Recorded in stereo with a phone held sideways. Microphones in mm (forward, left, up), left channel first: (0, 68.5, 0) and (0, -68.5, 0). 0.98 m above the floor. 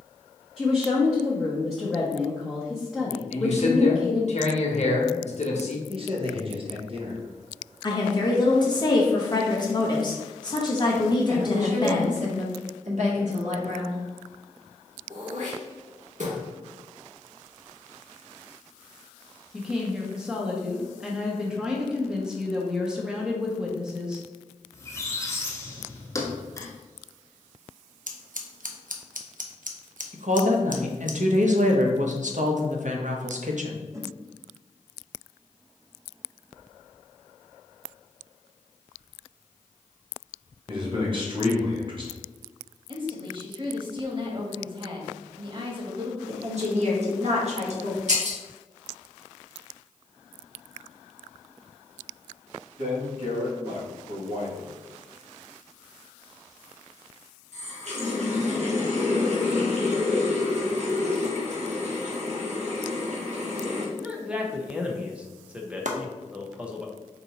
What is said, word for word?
She was shown into the room Mister Redmayne called his study. And you sit there, tearing your hair instead of seeing. He said they had just had dinner. I have very little to say for Frederick's motives, such as I believe them to have been. And bacon till light brown. You came here for solitude, and I have been trying to convince you that we are surrounded with witnesses. He called that night, and two days later was installed in the Van Raffles kitchen. It has been extremely interesting. Instantly, she threw the steel net over his head, and the eyes of a little bit engineer did not try to open it. Then Garrett left for Whitehall. Not exactly enemies, said Betsy, a little puzzled.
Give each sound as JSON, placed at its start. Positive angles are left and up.
{"t": 0.6, "sound": "a woman speaking", "side_deg": 5, "distance_m": 1.1}
{"t": 3.3, "sound": "a man speaking", "side_deg": 55, "distance_m": 1.1}
{"t": 5.9, "sound": "a man speaking", "side_deg": -45, "distance_m": 1.1}
{"t": 7.8, "sound": "a woman speaking", "side_deg": 30, "distance_m": 0.8}
{"t": 11.3, "sound": "a woman speaking", "side_deg": -60, "distance_m": 1.6}
{"t": 15.1, "sound": "throat clearing", "side_deg": -60, "distance_m": 1.2}
{"t": 19.5, "sound": "a woman speaking", "side_deg": -5, "distance_m": 1.1}
{"t": 24.7, "sound": "a squeak", "side_deg": 20, "distance_m": 1.0}
{"t": 26.1, "sound": "a thud", "side_deg": 25, "distance_m": 1.0}
{"t": 28.1, "sound": "scissors", "side_deg": -75, "distance_m": 0.5}
{"t": 30.1, "sound": "a woman speaking", "side_deg": -65, "distance_m": 0.7}
{"t": 33.9, "sound": "a whoosh", "side_deg": -20, "distance_m": 0.7}
{"t": 40.7, "sound": "a man speaking", "side_deg": -35, "distance_m": 1.3}
{"t": 42.9, "sound": "a woman speaking", "side_deg": -35, "distance_m": 1.1}
{"t": 46.3, "sound": "a woman speaking", "side_deg": -55, "distance_m": 1.3}
{"t": 48.1, "sound": "breaking glass", "side_deg": -55, "distance_m": 1.6}
{"t": 52.8, "sound": "a man speaking", "side_deg": -60, "distance_m": 1.6}
{"t": 57.5, "sound": "a running tap", "side_deg": -55, "distance_m": 1.1}
{"t": 64.0, "sound": "a man speaking", "side_deg": -10, "distance_m": 0.7}
{"t": 65.8, "sound": "chopping", "side_deg": -65, "distance_m": 0.6}